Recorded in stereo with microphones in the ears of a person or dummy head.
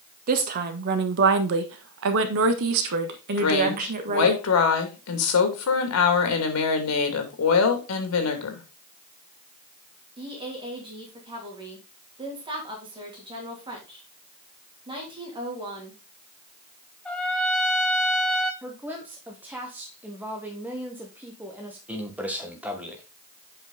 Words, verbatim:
This time, running blindly, I went northeastward in a direction it right. Wipe dry and soak for an hour in a marinade of oil and vinegar. D A A G for cavalry, then staff officer to General French. nineteen oh one. Her glimpse of tasks involving millions of people in a... Impresentable.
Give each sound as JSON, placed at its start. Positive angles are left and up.
{"t": 0.3, "sound": "a woman speaking", "side_deg": -50, "distance_m": 1.6}
{"t": 3.4, "sound": "a woman speaking", "side_deg": 80, "distance_m": 2.5}
{"t": 10.2, "sound": "a woman speaking", "side_deg": -20, "distance_m": 3.0}
{"t": 17.1, "sound": "a trumpet", "side_deg": 0, "distance_m": 2.0}
{"t": 18.6, "sound": "a woman speaking", "side_deg": -10, "distance_m": 1.2}
{"t": 21.9, "sound": "a man speaking", "side_deg": -5, "distance_m": 1.6}